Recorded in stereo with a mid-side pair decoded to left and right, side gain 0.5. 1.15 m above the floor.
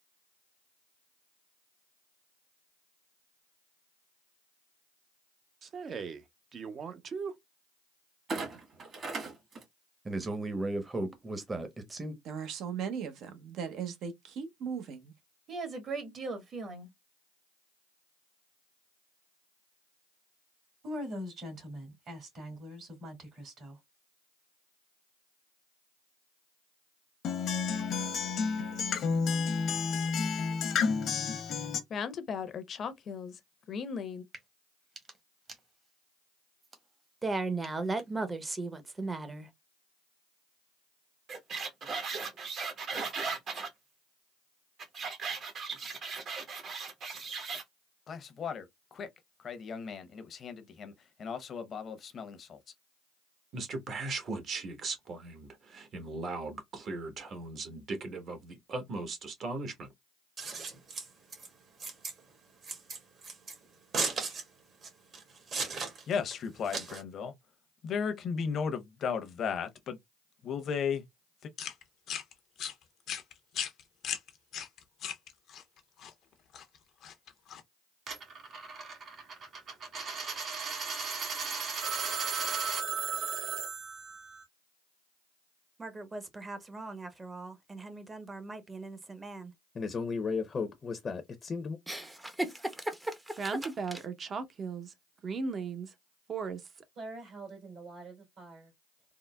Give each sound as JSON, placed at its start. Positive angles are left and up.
{"t": 5.6, "sound": "a man speaking", "azimuth_deg": -45, "distance_m": 0.6}
{"t": 8.3, "sound": "a clunk", "azimuth_deg": -45, "distance_m": 1.6}
{"t": 10.1, "sound": "a man speaking", "azimuth_deg": -25, "distance_m": 0.8}
{"t": 12.2, "sound": "a woman speaking", "azimuth_deg": -70, "distance_m": 0.7}
{"t": 15.5, "sound": "a woman speaking", "azimuth_deg": -50, "distance_m": 1.4}
{"t": 20.8, "sound": "a woman speaking", "azimuth_deg": -60, "distance_m": 2.0}
{"t": 27.2, "sound": "a guitar", "azimuth_deg": 60, "distance_m": 0.9}
{"t": 31.9, "sound": "a woman speaking", "azimuth_deg": 50, "distance_m": 0.7}
{"t": 34.3, "sound": "a crack", "azimuth_deg": -35, "distance_m": 1.1}
{"t": 37.2, "sound": "a woman speaking", "azimuth_deg": -25, "distance_m": 0.7}
{"t": 41.3, "sound": "a squeak", "azimuth_deg": -55, "distance_m": 1.1}
{"t": 48.1, "sound": "a man speaking", "azimuth_deg": 45, "distance_m": 0.7}
{"t": 53.5, "sound": "a man speaking", "azimuth_deg": -55, "distance_m": 1.1}
{"t": 60.4, "sound": "scissors", "azimuth_deg": -50, "distance_m": 1.4}
{"t": 66.1, "sound": "a man speaking", "azimuth_deg": 55, "distance_m": 0.8}
{"t": 71.6, "sound": "chewing", "azimuth_deg": 60, "distance_m": 0.6}
{"t": 78.1, "sound": "a dropped coin", "azimuth_deg": -50, "distance_m": 2.0}
{"t": 81.8, "sound": "a phone ringing", "azimuth_deg": -70, "distance_m": 1.8}
{"t": 85.8, "sound": "a woman speaking", "azimuth_deg": -25, "distance_m": 0.8}
{"t": 89.8, "sound": "a man speaking", "azimuth_deg": 35, "distance_m": 0.6}
{"t": 91.9, "sound": "a giggle", "azimuth_deg": -10, "distance_m": 0.6}
{"t": 93.4, "sound": "a woman speaking", "azimuth_deg": -45, "distance_m": 0.7}
{"t": 97.0, "sound": "a woman speaking", "azimuth_deg": -70, "distance_m": 2.0}